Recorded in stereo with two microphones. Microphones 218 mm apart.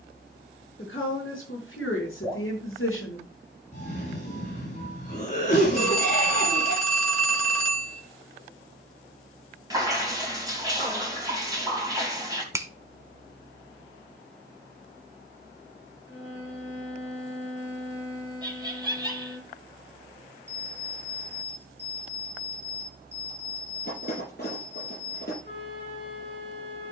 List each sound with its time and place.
0.8 s a woman speaking: 65° left (ahead or behind), 5 m; by 3.2 s 75° left (ahead or behind), 4.5 m
2.2 s dripping: 25° left (ahead or behind), 2.5 m
3.7 s a cough: 35° left (ahead or behind), 3.5 m
5.7 s a phone ringing: centre (ahead or behind), 2.5 m
9.7 s dripping: 15° right (ahead or behind), 3 m
12.5 s a finger snap: 15° right (ahead or behind), 0.8 m
16.1 s a violin: 75° left (ahead or behind), 3 m
18.4 s laughter: 20° right (ahead or behind), 2 m
20.5 s an alarm clock: 45° left (ahead or behind), 5.5 m
25.4 s a flute: 45° left (ahead or behind), 4 m